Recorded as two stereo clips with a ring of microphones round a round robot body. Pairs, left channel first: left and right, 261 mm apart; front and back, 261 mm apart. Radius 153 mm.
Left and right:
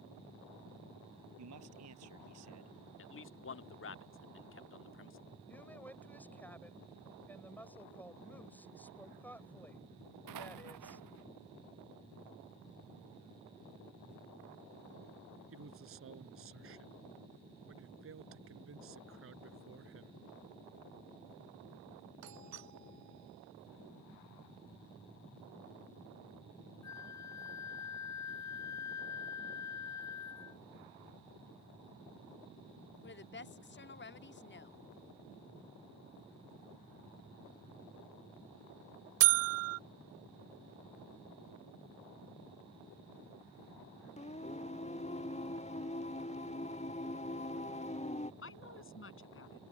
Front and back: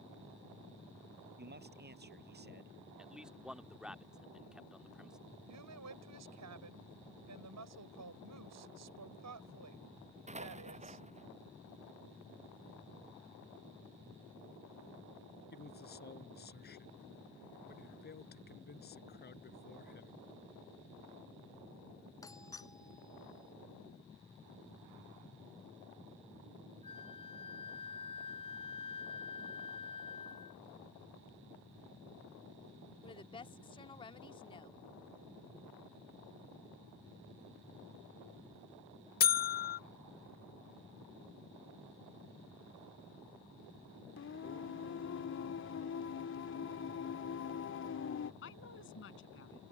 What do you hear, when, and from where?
1.4 s a man speaking: 130° right
3.0 s a man speaking: 95° left
5.5 s a woman speaking: 175° left
10.3 s an explosion: 115° right
15.5 s a man speaking: 50° right
22.2 s a doorbell: 75° right
26.8 s a flute: 70° left
33.0 s a woman speaking: 65° left
39.2 s a buzzer: 55° right
44.2 s singing: 30° left
48.4 s a woman speaking: 50° left